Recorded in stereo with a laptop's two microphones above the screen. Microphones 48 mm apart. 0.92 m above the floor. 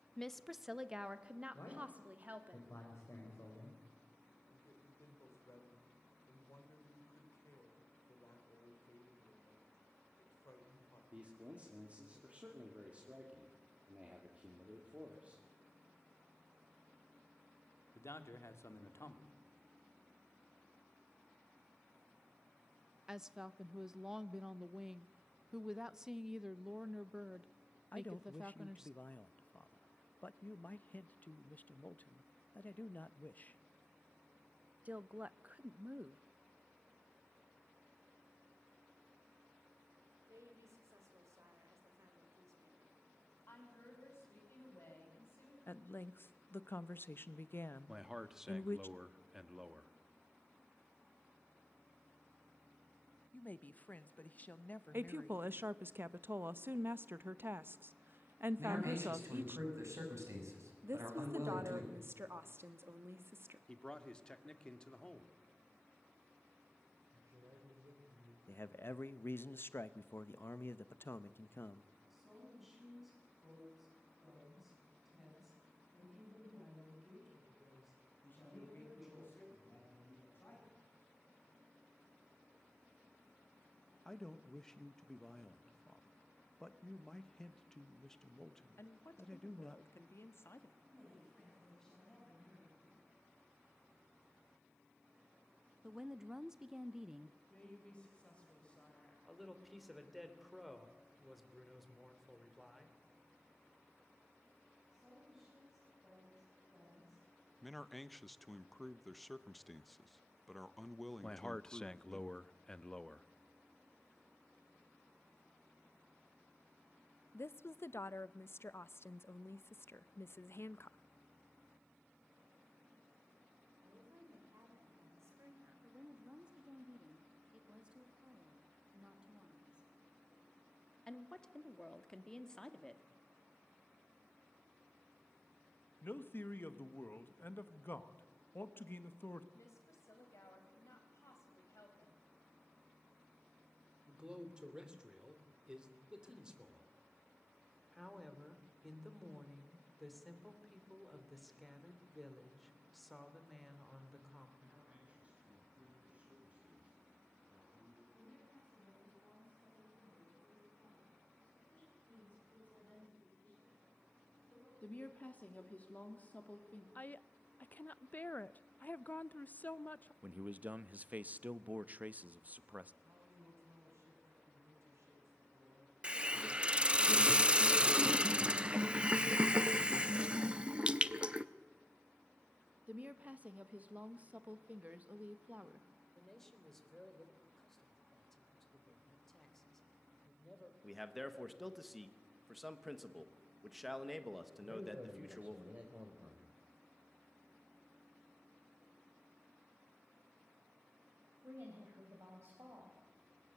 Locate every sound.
0.2 s a woman speaking: 15° left (ahead or behind), 0.6 m; by 2.5 s 35° right (ahead or behind), 1.9 m
1.5 s a man speaking: 55° left (ahead or behind), 4 m
4.5 s a man speaking: 65° left (ahead or behind), 4 m
11.1 s a man speaking: 30° right (ahead or behind), 3 m
17.9 s a man speaking: 65° left (ahead or behind), 1.8 m
23.1 s a woman speaking: 15° right (ahead or behind), 0.6 m
27.9 s a man speaking: 30° left (ahead or behind), 0.7 m
34.9 s a woman speaking: 30° right (ahead or behind), 0.5 m
40.3 s a woman speaking: 80° right, 4.5 m
43.5 s a woman speaking: 50° left (ahead or behind), 6 m
45.7 s a woman speaking: 45° left (ahead or behind), 0.9 m
47.9 s a man speaking: 10° right (ahead or behind), 1.5 m
53.3 s a woman speaking: 30° left (ahead or behind), 0.7 m
54.9 s a woman speaking: 45° right (ahead or behind), 0.6 m
58.6 s a man speaking: 75° right (ahead or behind), 6.5 m
60.8 s a woman speaking: 55° right (ahead or behind), 1.6 m
63.7 s a man speaking: 15° left (ahead or behind), 2 m
67.1 s a man speaking: 85° right, 3.5 m
68.5 s a man speaking: 50° left (ahead or behind), 0.7 m
72.1 s a woman speaking: 5° right (ahead or behind), 7.5 m
78.2 s a man speaking: 45° left (ahead or behind), 9 m
84.0 s a man speaking: 10° left (ahead or behind), 1.2 m
88.8 s a woman speaking: 55° left (ahead or behind), 1.7 m
90.8 s a woman speaking: 15° left (ahead or behind), 5.5 m
95.8 s a woman speaking: 10° right (ahead or behind), 0.6 m
97.5 s a woman speaking: 25° left (ahead or behind), 3.5 m
99.2 s a man speaking: centre (ahead or behind), 4 m
104.9 s a woman speaking: 10° right (ahead or behind), 7 m
107.6 s a man speaking: centre (ahead or behind), 0.6 m
111.2 s a man speaking: 15° left (ahead or behind), 0.9 m
117.3 s a woman speaking: 55° left (ahead or behind), 0.6 m
123.8 s a woman speaking: 70° right (ahead or behind), 4.5 m
125.8 s a woman speaking: 20° right (ahead or behind), 1.3 m
131.1 s a woman speaking: 15° left (ahead or behind), 1.9 m
136.0 s a man speaking: 45° left (ahead or behind), 1.5 m
139.5 s a woman speaking: 85° left, 5 m
144.1 s a man speaking: 20° right (ahead or behind), 3.5 m
147.9 s a woman speaking: centre (ahead or behind), 3.5 m
154.6 s a man speaking: 25° right (ahead or behind), 6.5 m
158.1 s a woman speaking: 35° left (ahead or behind), 9 m
164.8 s a woman speaking: 30° left (ahead or behind), 2.5 m
166.9 s a woman speaking: 35° left (ahead or behind), 0.5 m
170.2 s a man speaking: 35° right (ahead or behind), 0.8 m
173.0 s a man speaking: 75° right (ahead or behind), 9 m
176.0 s a hiss: 25° right (ahead or behind), 0.9 m
182.9 s a woman speaking: 30° right (ahead or behind), 1.1 m
186.1 s a man speaking: 5° left (ahead or behind), 3.5 m
190.8 s a man speaking: 5° right (ahead or behind), 1.2 m
194.6 s a man speaking: 35° right (ahead or behind), 3.5 m
201.4 s a woman speaking: 70° right (ahead or behind), 5.5 m